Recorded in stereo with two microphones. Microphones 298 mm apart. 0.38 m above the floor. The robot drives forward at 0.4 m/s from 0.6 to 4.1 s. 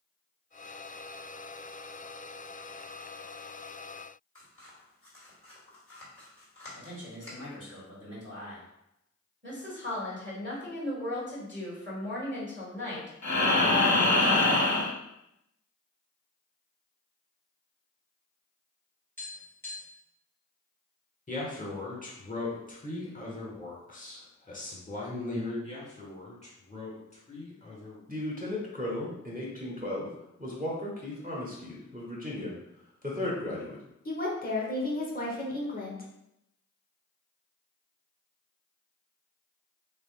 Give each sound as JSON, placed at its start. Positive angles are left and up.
{"t": 4.3, "sound": "scissors", "side_deg": -45, "distance_m": 1.9}
{"t": 6.8, "sound": "a man speaking", "side_deg": -55, "distance_m": 2.0}
{"t": 9.4, "sound": "a woman speaking", "side_deg": -40, "distance_m": 1.7}
{"t": 13.2, "sound": "breathing", "side_deg": 65, "distance_m": 0.8}
{"t": 19.2, "sound": "tapping", "side_deg": 10, "distance_m": 2.0}
{"t": 21.3, "sound": "a man speaking", "side_deg": 25, "distance_m": 1.1}
{"t": 25.6, "sound": "a man speaking", "side_deg": 20, "distance_m": 1.5}
{"t": 28.1, "sound": "a man speaking", "side_deg": -30, "distance_m": 1.0}
{"t": 34.0, "sound": "a woman speaking", "side_deg": 30, "distance_m": 0.9}